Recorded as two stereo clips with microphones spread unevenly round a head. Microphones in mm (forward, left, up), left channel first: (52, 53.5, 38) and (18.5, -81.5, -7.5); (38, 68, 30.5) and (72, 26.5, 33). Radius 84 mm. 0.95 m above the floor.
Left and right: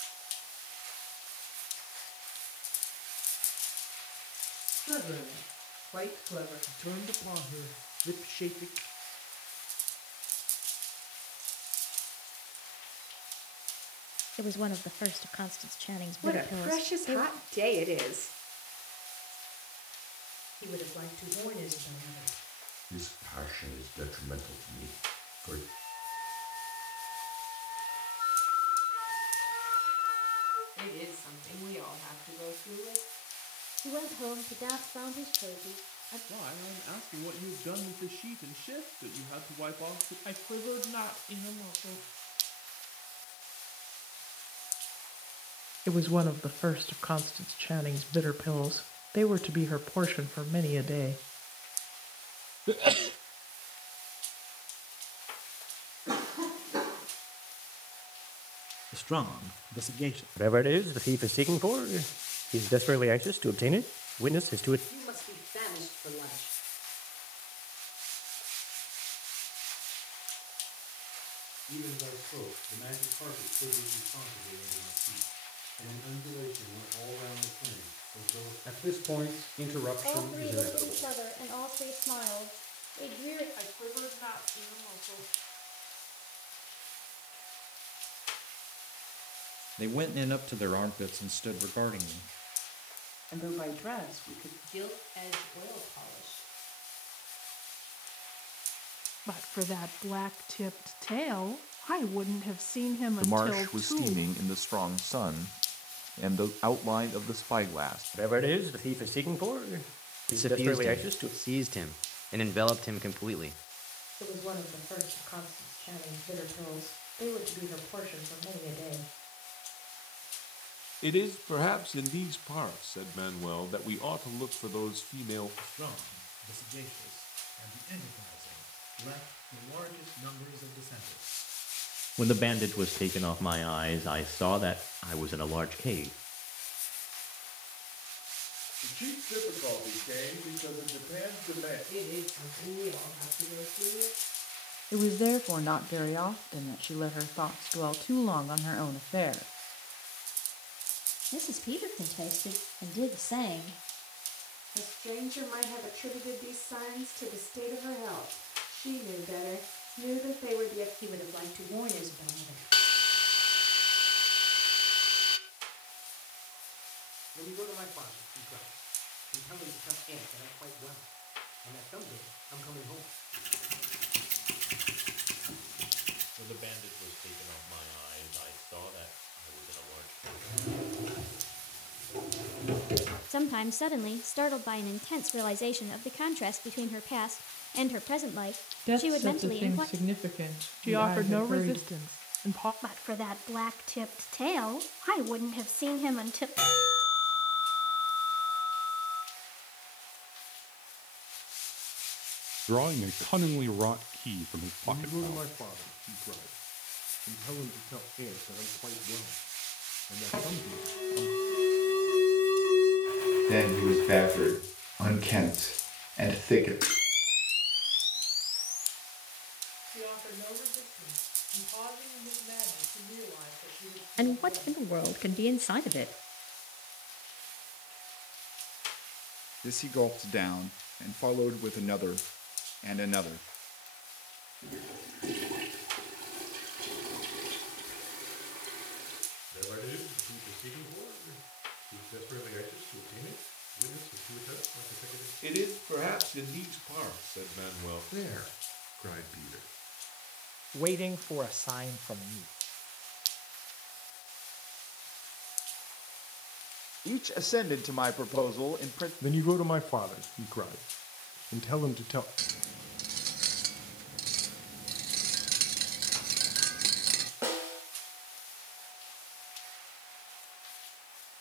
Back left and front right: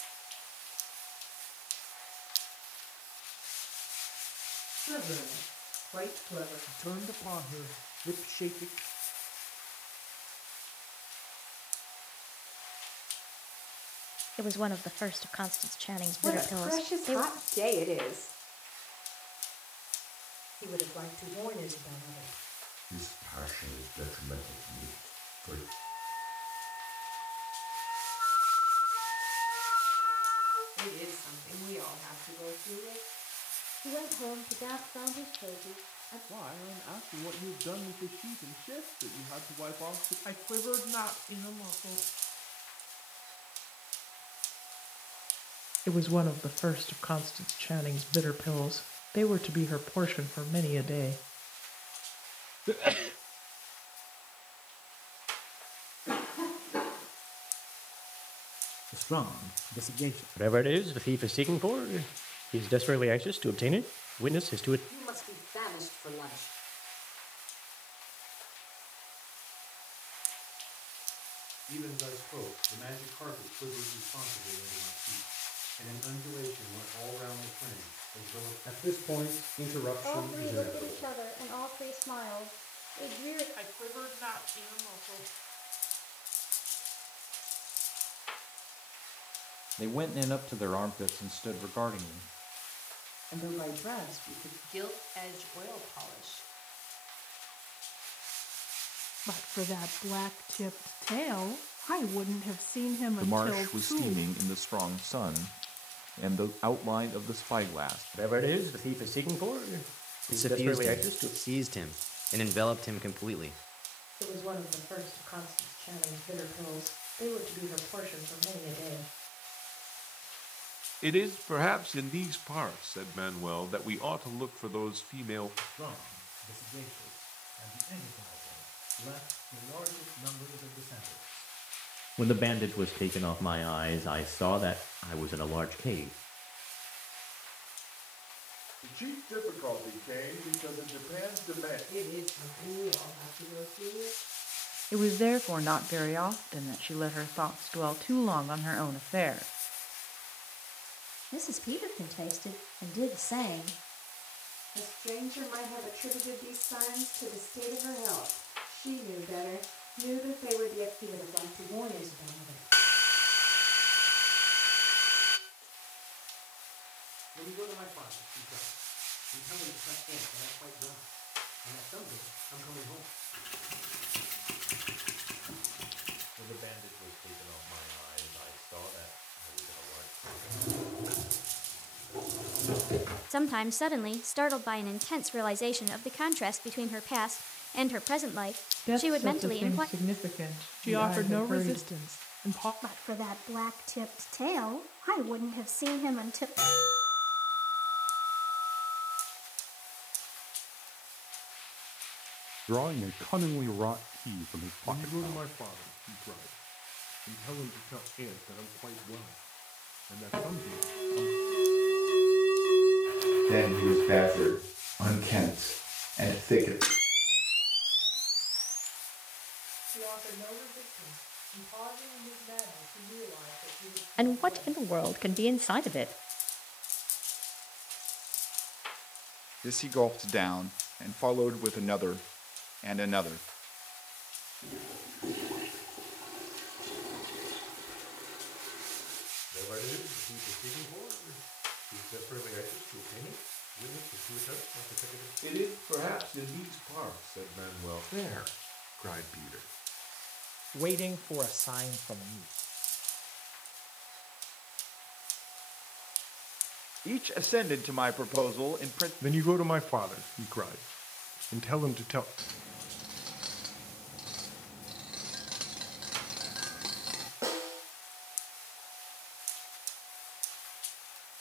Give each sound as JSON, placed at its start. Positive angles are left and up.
{"t": 4.9, "sound": "a woman speaking", "azimuth_deg": -25, "distance_m": 8.5}
{"t": 6.7, "sound": "a man speaking", "azimuth_deg": 110, "distance_m": 2.5}
{"t": 8.8, "sound": "a finger snap", "azimuth_deg": 155, "distance_m": 3.0}
{"t": 14.4, "sound": "a woman speaking", "azimuth_deg": 65, "distance_m": 0.8}
{"t": 16.2, "sound": "a woman speaking", "azimuth_deg": -140, "distance_m": 2.0}
{"t": 20.6, "sound": "a woman speaking", "azimuth_deg": 105, "distance_m": 6.0}
{"t": 22.9, "sound": "a man speaking", "azimuth_deg": -35, "distance_m": 4.5}
{"t": 25.7, "sound": "a flute", "azimuth_deg": 80, "distance_m": 3.5}
{"t": 30.8, "sound": "a woman speaking", "azimuth_deg": -5, "distance_m": 8.5}
{"t": 33.8, "sound": "a woman speaking", "azimuth_deg": -170, "distance_m": 4.0}
{"t": 36.3, "sound": "a man speaking", "azimuth_deg": -115, "distance_m": 1.7}
{"t": 40.2, "sound": "a woman speaking", "azimuth_deg": 135, "distance_m": 2.0}
{"t": 45.9, "sound": "a woman speaking", "azimuth_deg": -165, "distance_m": 1.2}
{"t": 52.7, "sound": "a sneeze", "azimuth_deg": -120, "distance_m": 0.6}
{"t": 56.1, "sound": "a cough", "azimuth_deg": -160, "distance_m": 2.0}
{"t": 58.9, "sound": "a man speaking", "azimuth_deg": 170, "distance_m": 1.0}
{"t": 60.4, "sound": "a man speaking", "azimuth_deg": -125, "distance_m": 0.5}
{"t": 64.9, "sound": "a man speaking", "azimuth_deg": 120, "distance_m": 4.5}
{"t": 71.7, "sound": "a man speaking", "azimuth_deg": 25, "distance_m": 7.5}
{"t": 78.7, "sound": "a man speaking", "azimuth_deg": 170, "distance_m": 3.5}
{"t": 80.0, "sound": "a woman speaking", "azimuth_deg": 140, "distance_m": 3.5}
{"t": 83.6, "sound": "a woman speaking", "azimuth_deg": 15, "distance_m": 7.0}
{"t": 89.8, "sound": "a man speaking", "azimuth_deg": -130, "distance_m": 1.2}
{"t": 93.3, "sound": "a woman speaking", "azimuth_deg": 160, "distance_m": 4.0}
{"t": 94.6, "sound": "a woman speaking", "azimuth_deg": 35, "distance_m": 6.0}
{"t": 99.3, "sound": "a woman speaking", "azimuth_deg": 175, "distance_m": 0.9}
{"t": 103.2, "sound": "a man speaking", "azimuth_deg": -40, "distance_m": 0.8}
{"t": 108.1, "sound": "a man speaking", "azimuth_deg": -40, "distance_m": 1.7}
{"t": 110.3, "sound": "a man speaking", "azimuth_deg": -140, "distance_m": 0.7}
{"t": 114.2, "sound": "a woman speaking", "azimuth_deg": 0, "distance_m": 5.5}
{"t": 121.0, "sound": "a man speaking", "azimuth_deg": 15, "distance_m": 1.3}
{"t": 125.6, "sound": "a man speaking", "azimuth_deg": -105, "distance_m": 4.0}
{"t": 132.2, "sound": "a man speaking", "azimuth_deg": 165, "distance_m": 0.8}
{"t": 138.8, "sound": "a man speaking", "azimuth_deg": 120, "distance_m": 4.5}
{"t": 141.9, "sound": "a woman speaking", "azimuth_deg": -70, "distance_m": 8.5}
{"t": 144.9, "sound": "a woman speaking", "azimuth_deg": 15, "distance_m": 1.3}
{"t": 151.3, "sound": "a woman speaking", "azimuth_deg": 145, "distance_m": 2.5}
{"t": 154.8, "sound": "a woman speaking", "azimuth_deg": -40, "distance_m": 10.0}
{"t": 161.0, "sound": "a woman speaking", "azimuth_deg": -95, "distance_m": 5.0}
{"t": 162.7, "sound": "a drill", "azimuth_deg": 140, "distance_m": 1.0}
{"t": 167.3, "sound": "a man speaking", "azimuth_deg": -25, "distance_m": 4.5}
{"t": 173.3, "sound": "scissors", "azimuth_deg": -140, "distance_m": 2.0}
{"t": 176.4, "sound": "a man speaking", "azimuth_deg": -65, "distance_m": 4.0}
{"t": 180.2, "sound": "a drawer", "azimuth_deg": -70, "distance_m": 7.0}
{"t": 183.3, "sound": "a woman speaking", "azimuth_deg": 45, "distance_m": 0.9}
{"t": 188.9, "sound": "a woman speaking", "azimuth_deg": -130, "distance_m": 1.8}
{"t": 190.8, "sound": "a woman speaking", "azimuth_deg": -150, "distance_m": 0.8}
{"t": 192.8, "sound": "a woman speaking", "azimuth_deg": -30, "distance_m": 1.8}
{"t": 196.6, "sound": "a bell", "azimuth_deg": 165, "distance_m": 3.0}
{"t": 202.7, "sound": "a man speaking", "azimuth_deg": -85, "distance_m": 0.7}
{"t": 204.8, "sound": "a man speaking", "azimuth_deg": 155, "distance_m": 1.4}
{"t": 210.3, "sound": "an alarm", "azimuth_deg": 0, "distance_m": 6.0}
{"t": 213.5, "sound": "a man speaking", "azimuth_deg": -20, "distance_m": 6.5}
{"t": 216.8, "sound": "a camera shutter", "azimuth_deg": 55, "distance_m": 6.0}
{"t": 219.9, "sound": "a woman speaking", "azimuth_deg": -85, "distance_m": 8.0}
{"t": 224.2, "sound": "a woman speaking", "azimuth_deg": 60, "distance_m": 1.0}
{"t": 229.6, "sound": "a man speaking", "azimuth_deg": 55, "distance_m": 1.0}
{"t": 234.6, "sound": "a toilet flushing", "azimuth_deg": -95, "distance_m": 7.0}
{"t": 239.5, "sound": "a man speaking", "azimuth_deg": 95, "distance_m": 6.0}
{"t": 245.4, "sound": "a man speaking", "azimuth_deg": -75, "distance_m": 3.5}
{"t": 248.1, "sound": "a man speaking", "azimuth_deg": 70, "distance_m": 3.0}
{"t": 250.7, "sound": "a man speaking", "azimuth_deg": -120, "distance_m": 0.7}
{"t": 257.1, "sound": "a man speaking", "azimuth_deg": 5, "distance_m": 1.4}
{"t": 259.2, "sound": "a man speaking", "azimuth_deg": 15, "distance_m": 1.2}
{"t": 262.4, "sound": "a clink", "azimuth_deg": -130, "distance_m": 0.7}
{"t": 267.4, "sound": "a snare drum", "azimuth_deg": -35, "distance_m": 6.5}